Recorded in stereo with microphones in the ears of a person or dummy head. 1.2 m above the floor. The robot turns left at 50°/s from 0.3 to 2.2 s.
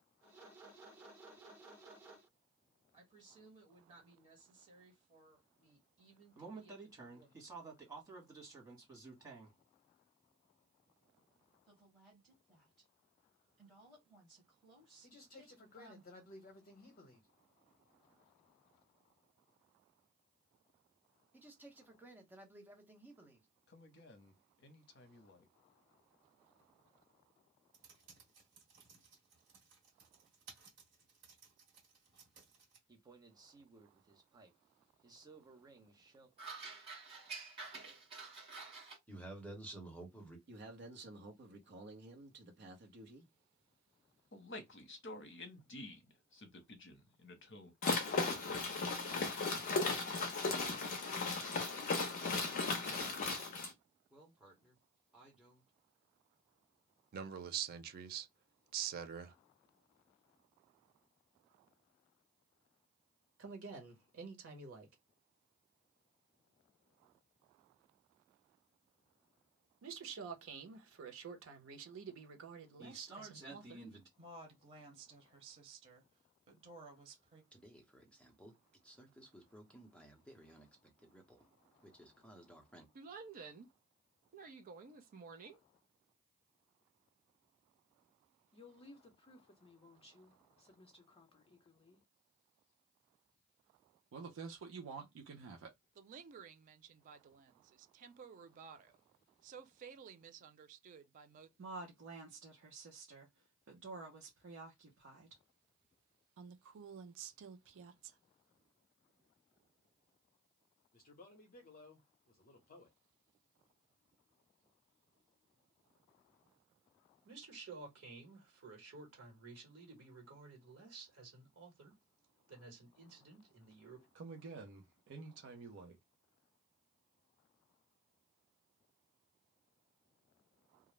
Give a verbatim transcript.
I presume it would not be necessary for me even... The moment that he turned, he saw that the author of the disturbance was Zhu Tang. Though the lad did that, and all at once a close... He just takes it for granted that I believe everything he believed. He just takes it for granted that I believe everything he believed. Come again, anytime you like. He pointed seaward with his pipe. His silver ring shone. You have then some hope of re- You have then some hope of recalling him to the path of duty? A likely story indeed, said the pigeon in a tone. Well, partner, I don't. Numberless centuries, et cetera. Come again, anytime you like. Mister Shaw came, for a short time recently, to be regarded less he starts as an at author. The invit- Maud glanced at her sister, but Dora was pricked. Today, for example, its surface was broken by a very unexpected ripple, which has caused our friend... To London? And are you going this morning? You'll leave the proof with me, won't you? Said Mister Cropper eagerly. Well, if that's what you want, you can have it. The lingering mentioned by Delens is tempo rubato, so fatally misunderstood by most... Maud glanced at her sister, but Dora was preoccupied. On the cool and still piazza. Mister Bonamy Bigelow was a little poet. Mister Shaw came, for a short time recently, to be regarded less as an author than as an incident in the Europe... Come again, anytime you like.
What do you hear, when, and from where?
2.9 s a woman speaking: 35° right (ahead or behind), 1.5 m
6.3 s a man speaking: 20° right (ahead or behind), 1.2 m
11.7 s a woman speaking: 5° right (ahead or behind), 1.1 m
15.0 s a man speaking: 50° left (ahead or behind), 0.8 m
21.3 s a man speaking: 10° right (ahead or behind), 0.6 m
23.7 s a man speaking: 55° left (ahead or behind), 0.7 m
27.7 s typing on a keyboard: 40° right (ahead or behind), 1.1 m
32.9 s a man speaking: 20° right (ahead or behind), 0.6 m
36.4 s scissors: 30° right (ahead or behind), 0.9 m
39.1 s a man speaking: 10° left (ahead or behind), 0.8 m
40.5 s a man speaking: 55° right (ahead or behind), 0.9 m
44.3 s a man speaking: 60° left (ahead or behind), 0.7 m
47.8 s a rattle: 45° left (ahead or behind), 0.6 m
54.1 s a woman speaking: centre (ahead or behind), 0.9 m
57.1 s a man speaking: 55° right (ahead or behind), 0.6 m
63.4 s a man speaking: 80° right, 1.0 m
69.8 s a man speaking: 85° right, 0.8 m
72.8 s a man speaking: 20° right (ahead or behind), 0.9 m
74.2 s a woman speaking: 35° right (ahead or behind), 0.7 m
77.5 s a man speaking: 5° left (ahead or behind), 0.7 m
83.0 s a woman speaking: 45° right (ahead or behind), 0.5 m
88.5 s a woman speaking: 35° left (ahead or behind), 0.6 m
94.1 s a woman speaking: 85° right, 0.6 m
96.0 s a woman speaking: 45° right (ahead or behind), 0.6 m
101.6 s a woman speaking: 65° right (ahead or behind), 0.7 m
106.4 s a woman speaking: 80° right, 0.6 m
110.9 s a man speaking: 45° left (ahead or behind), 0.7 m
117.2 s a man speaking: 80° right, 1.2 m
124.2 s a man speaking: 60° right (ahead or behind), 0.5 m